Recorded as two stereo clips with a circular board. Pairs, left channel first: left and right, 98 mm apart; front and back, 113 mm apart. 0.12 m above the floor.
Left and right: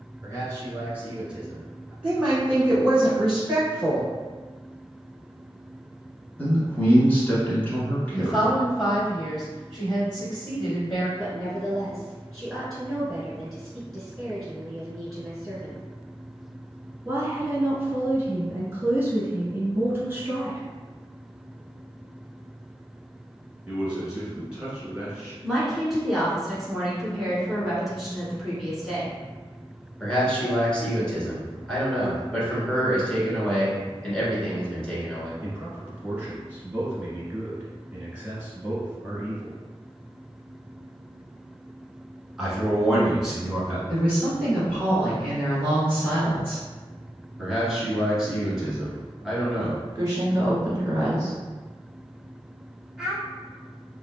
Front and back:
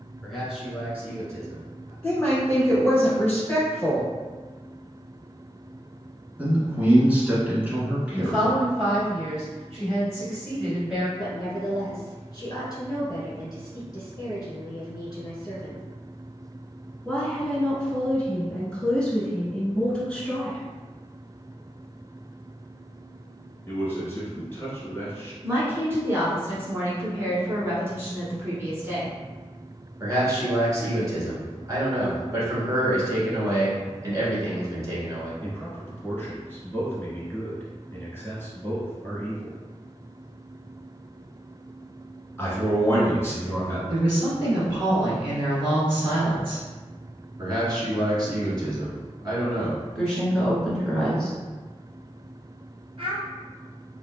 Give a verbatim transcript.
Perhaps she lacks egotism. They might think it wasn't respectful. Then the queen stepped into her In the character. following five years, she had succeeded in bearing... But nevertheless, she ought to know better than to speak disparagingly of me to my servant. Why had I not followed him and closed with him in mortal strife? It was as if we touched her that... Sh Mike came to the office next morning prepared for a repetition of the previous day. Perhaps she lacks egotism. I don't know, but from her is taken away, and everything has been taken away. In proper proportions, both may be good. In excess, both are evil. I forewarn you, Senor Gal- There was something appalling in their long silence. Perhaps she lacks egotism. I don't know. Grushenka opened her eyes.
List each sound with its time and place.
0.2 s a man speaking: 90° right, 1.4 m; by 1.9 s straight behind, 1.6 m
2.0 s a woman speaking: 35° right, 1.0 m
6.4 s a man speaking: 130° left, 1.1 m
8.1 s a woman speaking: 95° left, 1.9 m
11.2 s a woman speaking: straight ahead, 1.6 m
17.1 s a woman speaking: 65° right, 1.1 m
23.7 s a man speaking: 25° right, 1.1 m
25.4 s a woman speaking: straight behind, 1.1 m
30.0 s a man speaking: 160° left, 1.2 m
35.4 s a man speaking: 40° right, 1.2 m
42.4 s a man speaking: 10° right, 1.2 m
43.9 s a woman speaking: 140° left, 1.5 m
47.4 s a man speaking: 175° right, 1.3 m
50.0 s a woman speaking: 100° right, 1.3 m
53.0 s a child speaking: 175° left, 1.2 m